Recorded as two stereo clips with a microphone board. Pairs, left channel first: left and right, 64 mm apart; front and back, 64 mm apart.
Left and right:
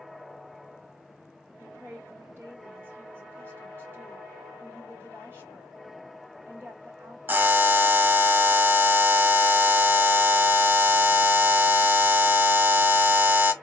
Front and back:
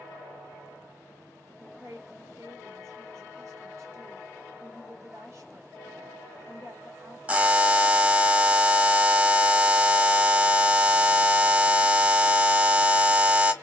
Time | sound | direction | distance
1.6 | a woman speaking | 140° right | 1.8 m
7.3 | a buzzer | 125° right | 0.5 m